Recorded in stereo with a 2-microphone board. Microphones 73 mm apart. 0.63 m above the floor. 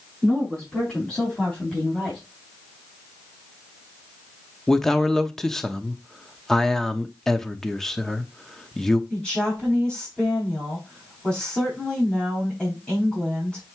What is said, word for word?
Nor was Bertram so far from being right. With our love to Sam, I am ever, dear sir, you... The Japanese Spaniel was certainly known in England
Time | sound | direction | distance
0.2 | a woman speaking | 10° left (ahead or behind) | 5 m
4.7 | a man speaking | 5° left (ahead or behind) | 0.9 m
9.1 | a woman speaking | 15° left (ahead or behind) | 4.5 m